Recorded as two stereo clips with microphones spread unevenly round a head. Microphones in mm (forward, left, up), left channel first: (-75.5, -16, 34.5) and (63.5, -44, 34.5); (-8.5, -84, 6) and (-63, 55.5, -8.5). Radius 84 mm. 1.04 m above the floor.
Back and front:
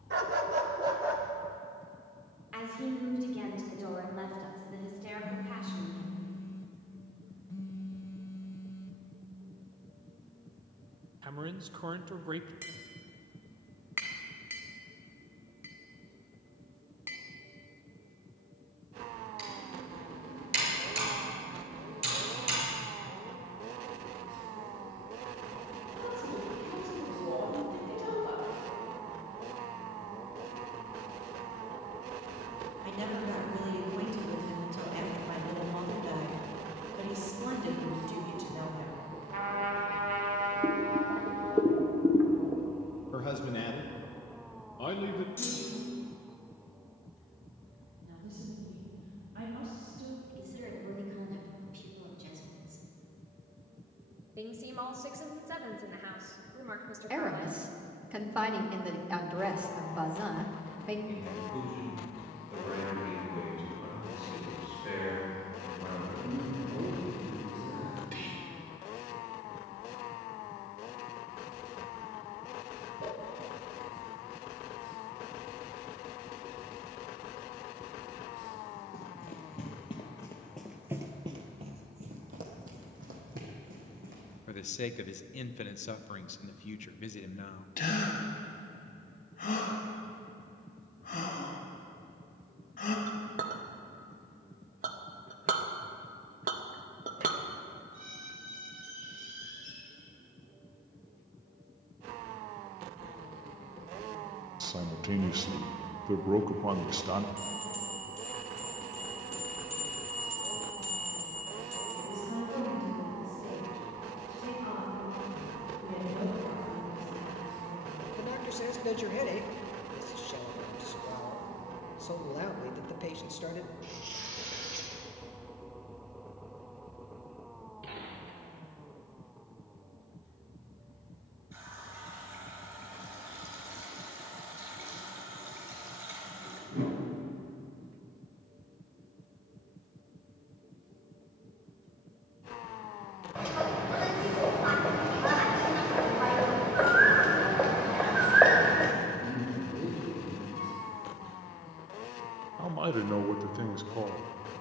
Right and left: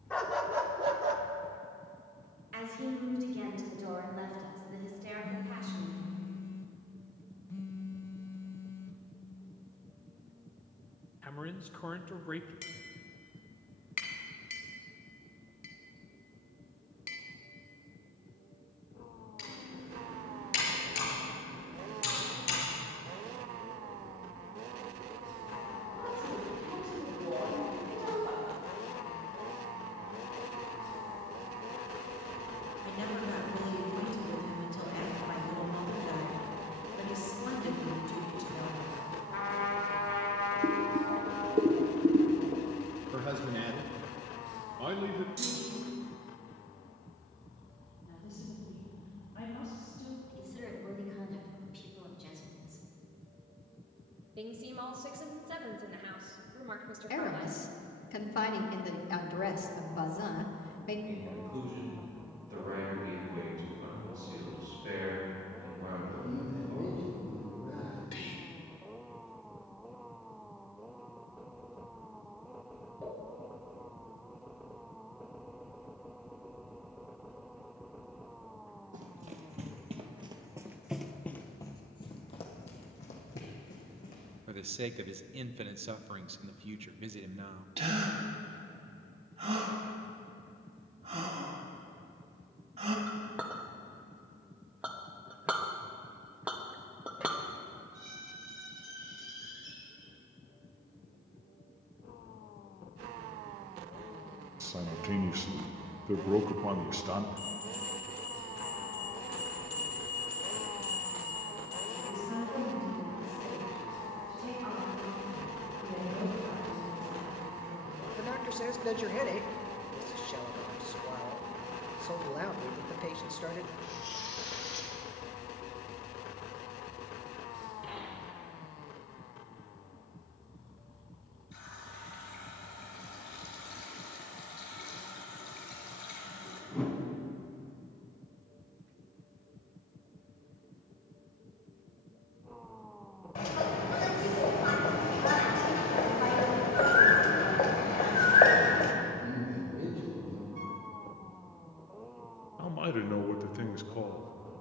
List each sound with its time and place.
0.1 s a dog barking: 10° left, 1.0 m; by 1.2 s 75° left, 0.9 m
2.5 s a woman speaking: 70° left, 3 m
5.2 s a phone buzzing: 130° right, 0.6 m
11.2 s a man speaking: 15° left, 0.6 m
12.6 s tapping: 85° right, 1.9 m
19.4 s typing on a keyboard: 60° right, 6 m
25.9 s a woman speaking: 45° left, 6 m
32.8 s a woman speaking: 50° right, 2.5 m
39.3 s a trumpet: 35° right, 1.7 m
40.6 s boiling: 65° left, 1.0 m
43.1 s a man speaking: 135° left, 0.9 m
45.4 s a clunk: 95° left, 1.4 m
48.0 s a woman speaking: 20° right, 1.8 m
50.3 s a woman speaking: 25° left, 3.5 m
54.4 s a woman speaking: 60° left, 1.3 m
57.1 s a woman speaking: 90° right, 1.6 m
61.1 s a man speaking: 65° left, 5.5 m
66.1 s a man speaking: 5° left, 3 m
68.1 s whispering: 45° right, 3.5 m
73.0 s a pop: 10° left, 2.5 m
78.9 s running footsteps: 135° left, 1.8 m; by 84.4 s 30° right, 3 m
84.5 s a man speaking: 145° left, 0.6 m
87.8 s a gasp: 150° left, 2 m
93.1 s a clink: 30° left, 0.7 m
97.9 s a squeak: 35° left, 3 m
104.6 s a man speaking: 45° left, 0.6 m
107.4 s a bell: 50° right, 4.5 m
112.0 s a woman speaking: 35° left, 5 m
118.2 s a man speaking: 155° right, 1.1 m
123.8 s tearing paper: 40° right, 2 m
127.8 s a gunshot: 25° left, 1.2 m
131.5 s a running tap: 80° right, 4 m
136.7 s a whoosh: 15° left, 1.9 m
143.3 s a bird: 95° right, 1.8 m
149.0 s a man speaking: 60° left, 3 m
150.6 s a flute: 135° left, 3 m
152.6 s a man speaking: 60° right, 0.7 m